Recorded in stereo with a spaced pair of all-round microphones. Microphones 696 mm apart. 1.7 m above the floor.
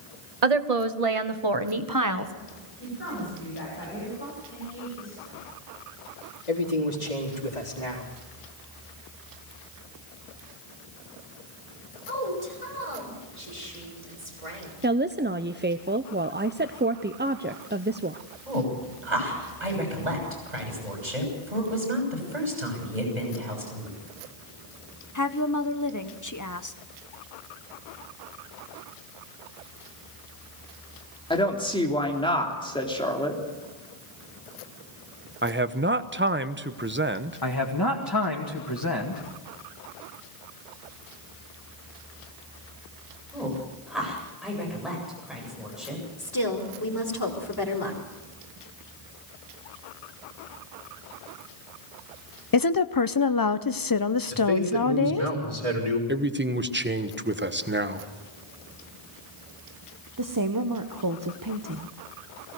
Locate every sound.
0.4 s a woman speaking: 65° right (ahead or behind), 1.3 m; by 2.3 s 20° right (ahead or behind), 1.5 m
2.8 s a woman speaking: 15° left (ahead or behind), 10 m
6.5 s a man speaking: 75° left (ahead or behind), 4 m
12.1 s a woman speaking: 50° right (ahead or behind), 7 m
14.8 s a woman speaking: 15° right (ahead or behind), 0.6 m
18.5 s a woman speaking: 75° right (ahead or behind), 6.5 m
25.1 s a woman speaking: 25° left (ahead or behind), 1.2 m
31.3 s a woman speaking: 5° left (ahead or behind), 3 m
35.4 s a man speaking: 15° right (ahead or behind), 0.9 m
37.4 s a man speaking: 30° left (ahead or behind), 2.5 m
43.3 s a woman speaking: centre (ahead or behind), 8.5 m
46.2 s a woman speaking: 30° left (ahead or behind), 4 m
52.5 s a woman speaking: 35° left (ahead or behind), 0.6 m
54.3 s a man speaking: 55° left (ahead or behind), 4 m
56.1 s a man speaking: 15° right (ahead or behind), 1.3 m
60.2 s a woman speaking: 30° right (ahead or behind), 1.1 m